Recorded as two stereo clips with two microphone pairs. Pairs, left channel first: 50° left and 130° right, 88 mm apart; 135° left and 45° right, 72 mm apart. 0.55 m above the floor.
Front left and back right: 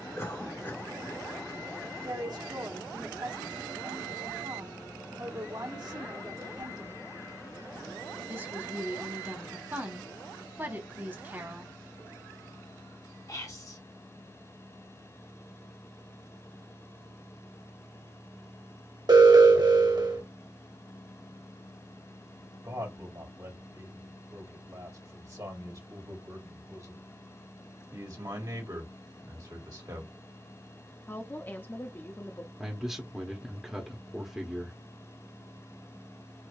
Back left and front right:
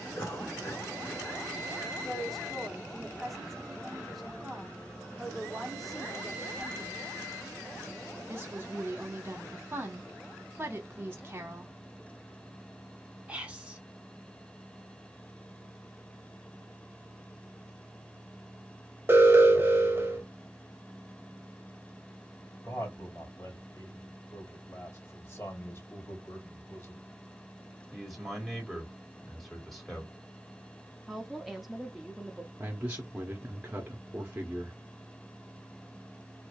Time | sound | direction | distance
0.2 | a cough | 105° left | 1.9 m
2.0 | a woman speaking | 140° right | 1.5 m
8.3 | a woman speaking | 85° right | 1.5 m
13.3 | whispering | 20° left | 1.4 m
19.1 | an alarm | 105° right | 1.5 m
22.6 | a man speaking | 170° right | 2 m
27.9 | a man speaking | 140° right | 1.9 m
31.1 | a woman speaking | 40° left | 0.7 m
32.6 | a man speaking | 65° right | 1.0 m